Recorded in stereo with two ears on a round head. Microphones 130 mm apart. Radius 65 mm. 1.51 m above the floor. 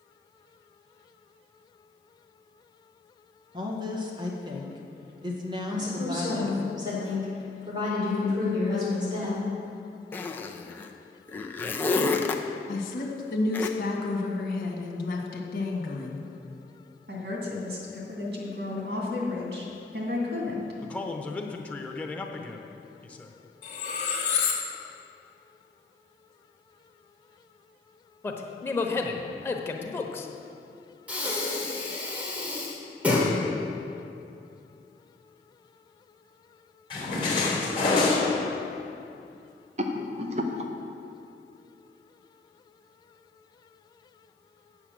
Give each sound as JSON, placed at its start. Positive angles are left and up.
{"t": 3.5, "sound": "a woman speaking", "side_deg": -30, "distance_m": 1.4}
{"t": 5.7, "sound": "a woman speaking", "side_deg": -30, "distance_m": 4.0}
{"t": 10.1, "sound": "a zipper", "side_deg": 15, "distance_m": 0.6}
{"t": 12.7, "sound": "a woman speaking", "side_deg": 65, "distance_m": 1.7}
{"t": 17.1, "sound": "a woman speaking", "side_deg": -80, "distance_m": 2.5}
{"t": 20.8, "sound": "a man speaking", "side_deg": 10, "distance_m": 0.8}
{"t": 23.6, "sound": "cutlery clinking", "side_deg": 50, "distance_m": 1.5}
{"t": 28.2, "sound": "a man speaking", "side_deg": 15, "distance_m": 0.9}
{"t": 31.1, "sound": "breathing", "side_deg": -10, "distance_m": 2.5}
{"t": 36.9, "sound": "a splash", "side_deg": 35, "distance_m": 3.0}
{"t": 39.8, "sound": "a rattle", "side_deg": -45, "distance_m": 0.7}